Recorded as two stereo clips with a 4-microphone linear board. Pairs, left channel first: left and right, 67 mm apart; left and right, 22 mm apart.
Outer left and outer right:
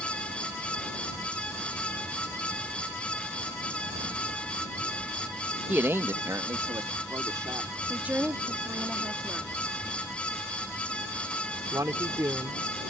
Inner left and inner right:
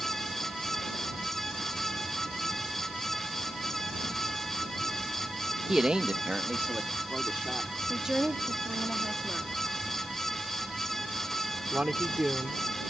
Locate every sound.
5.7 s a man speaking: 25° right (ahead or behind); by 7.8 s 70° right (ahead or behind)
7.9 s a woman speaking: 25° right (ahead or behind)
11.7 s a man speaking: 55° right (ahead or behind)